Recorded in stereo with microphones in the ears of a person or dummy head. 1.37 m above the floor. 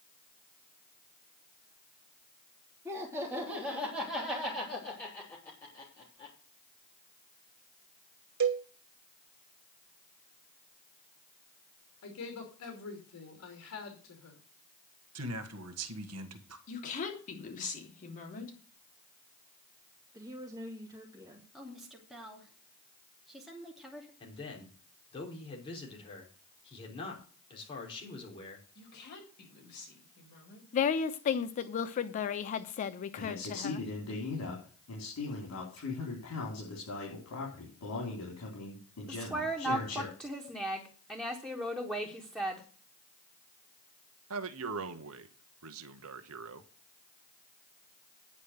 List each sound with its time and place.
2.9 s laughter: 15° right (ahead or behind), 3 m; by 6.3 s 25° left (ahead or behind), 3 m
8.4 s a cowbell: 60° right (ahead or behind), 0.8 m
12.0 s a woman speaking: 90° left, 2.5 m
15.2 s a man speaking: 80° right, 1.7 m
16.7 s a woman speaking: 45° left (ahead or behind), 2.5 m
20.1 s a woman speaking: 20° right (ahead or behind), 2.5 m
21.5 s a woman speaking: centre (ahead or behind), 2.5 m
24.2 s a man speaking: 30° left (ahead or behind), 3.5 m
28.8 s a woman speaking: 55° left (ahead or behind), 5.5 m
30.7 s a woman speaking: 40° left (ahead or behind), 0.9 m
33.2 s a man speaking: 85° left, 3.5 m
39.1 s a woman speaking: 10° right (ahead or behind), 1.1 m
44.3 s a man speaking: 80° right, 1.0 m